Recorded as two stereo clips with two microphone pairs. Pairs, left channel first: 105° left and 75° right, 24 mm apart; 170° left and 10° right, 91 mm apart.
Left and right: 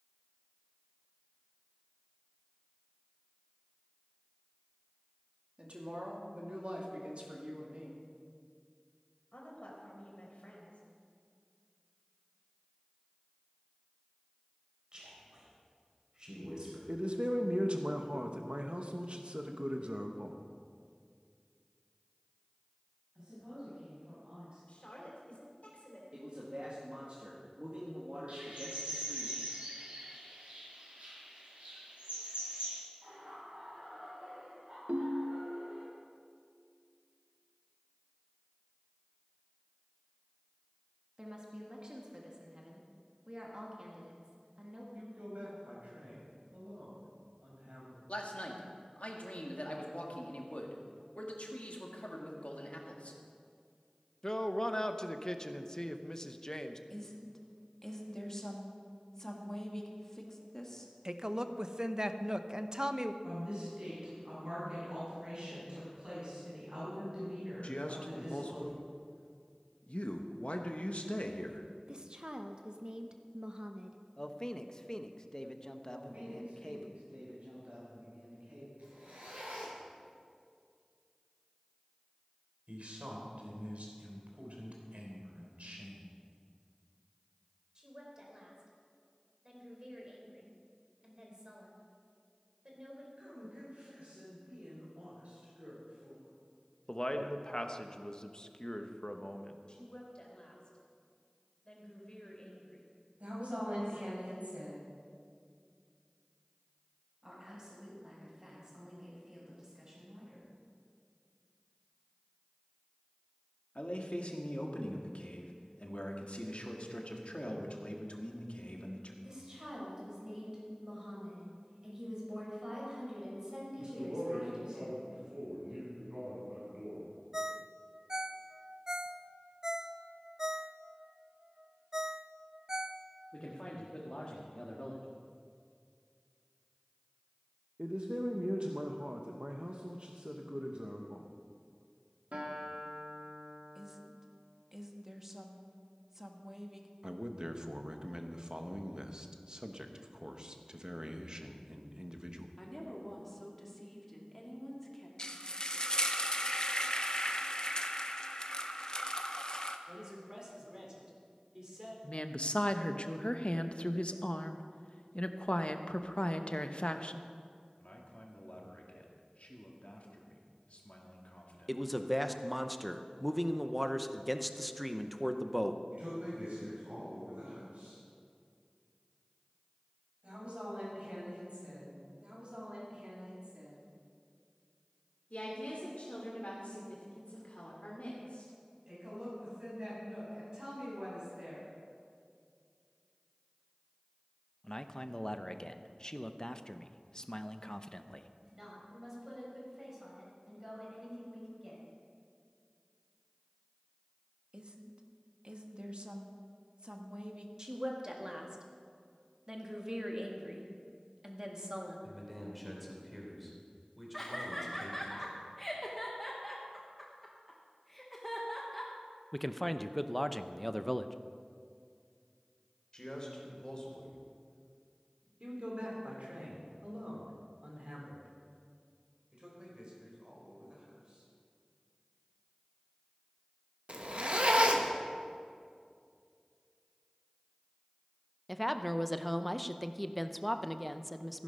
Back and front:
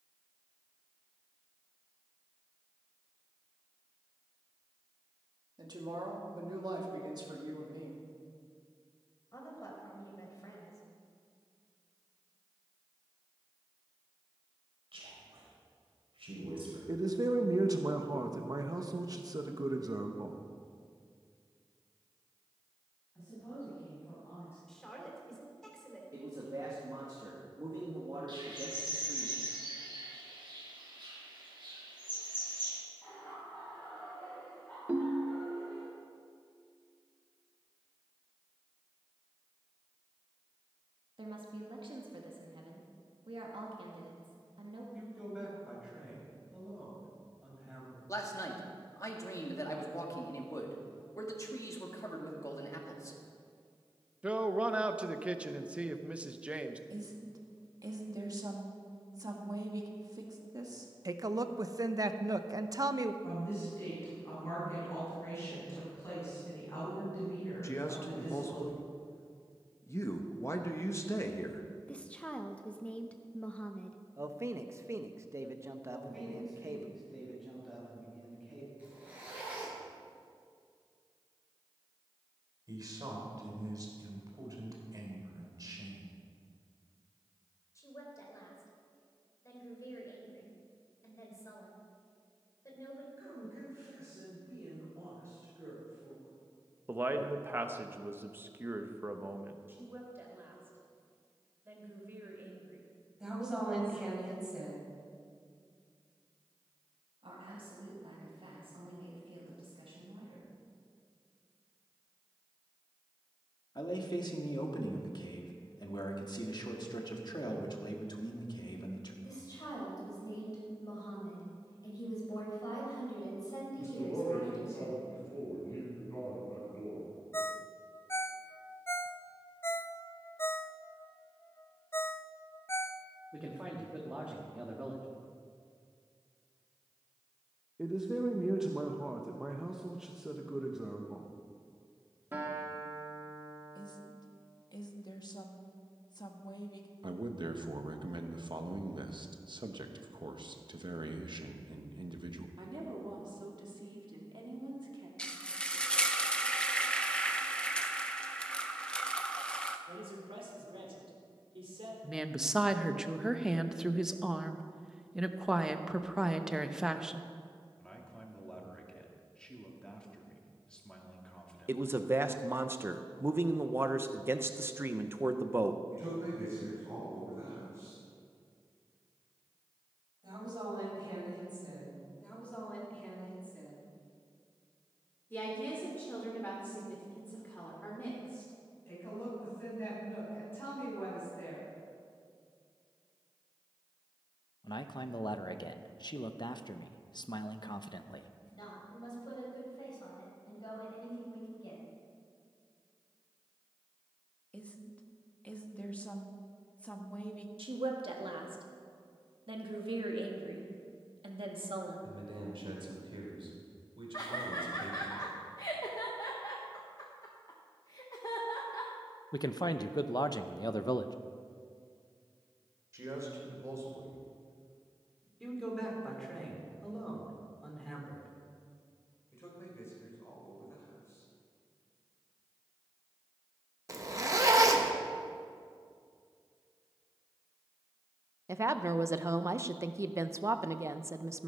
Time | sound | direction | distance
5.6 | a woman speaking | 45° right | 2.5 m
9.3 | a woman speaking | 120° left | 3.5 m
14.9 | a man speaking | 25° right | 4.5 m
16.9 | a man speaking | 50° right | 0.9 m
23.1 | a woman speaking | 130° right | 5.5 m
24.7 | a woman speaking | 85° left | 3 m
26.1 | a man speaking | 55° right | 1.9 m
28.3 | a bird | 45° right | 5 m
33.0 | laughter | 120° right | 6.5 m
34.9 | a ringtone | 85° right | 0.7 m
41.2 | a woman speaking | 30° right | 1.6 m
44.9 | a man speaking | 95° right | 6 m
48.1 | a man speaking | 115° left | 1.9 m
54.2 | a man speaking | 60° left | 0.7 m
56.9 | a woman speaking | 35° left | 1.8 m
61.0 | a woman speaking | 30° right | 0.7 m
63.2 | a woman speaking | 130° right | 6.5 m
67.6 | a man speaking | 115° left | 0.9 m
71.9 | a woman speaking | 120° right | 0.7 m
74.2 | a man speaking | 45° left | 0.8 m
75.9 | a man speaking | 100° right | 6.5 m
78.8 | a zipper | 85° right | 6 m
82.7 | a man speaking | 55° right | 3 m
87.8 | a woman speaking | 135° right | 3.5 m
93.2 | a woman speaking | 70° right | 5 m
96.9 | a man speaking | 50° left | 0.9 m
99.7 | a woman speaking | 55° left | 3.5 m
103.2 | a woman speaking | 95° right | 4.5 m
107.2 | a woman speaking | 15° right | 4.5 m
113.8 | a man speaking | 130° left | 1.6 m
119.2 | a woman speaking | 145° right | 5.5 m
123.8 | a man speaking | 130° right | 6.5 m
127.3 | a ringtone | 135° right | 0.5 m
133.3 | a man speaking | 65° left | 1.5 m
137.8 | a man speaking | 95° right | 0.8 m
142.3 | a guitar | 75° right | 2.5 m
143.8 | a woman speaking | 150° right | 1.4 m
147.0 | a man speaking | 30° right | 1.1 m
152.6 | a woman speaking | 20° left | 2.5 m
155.2 | frying | 100° left | 0.9 m
159.9 | a man speaking | 15° right | 3.5 m
162.0 | a woman speaking | 75° left | 0.8 m
167.8 | a man speaking | 90° left | 2 m
171.7 | a man speaking | 15° left | 0.7 m
175.9 | a man speaking | 70° right | 5.5 m
180.2 | a woman speaking | 50° right | 6 m
182.2 | a woman speaking | 115° right | 2.5 m
185.3 | a woman speaking | 100° left | 2.5 m
188.9 | a woman speaking | 125° right | 5.5 m
194.6 | a man speaking | 155° left | 0.7 m
198.4 | a woman speaking | 150° right | 6 m
204.5 | a woman speaking | 115° right | 1.3 m
207.6 | a woman speaking | 20° right | 1.9 m
212.0 | a man speaking | 10° left | 3 m
214.1 | laughter | 175° right | 1.2 m
219.3 | a man speaking | 175° right | 0.6 m
222.9 | a man speaking | 45° left | 3 m
225.4 | a man speaking | 105° right | 3.5 m
229.3 | a man speaking | 130° right | 4.5 m
233.9 | a zipper | 60° right | 1.2 m
238.5 | a woman speaking | 15° left | 0.5 m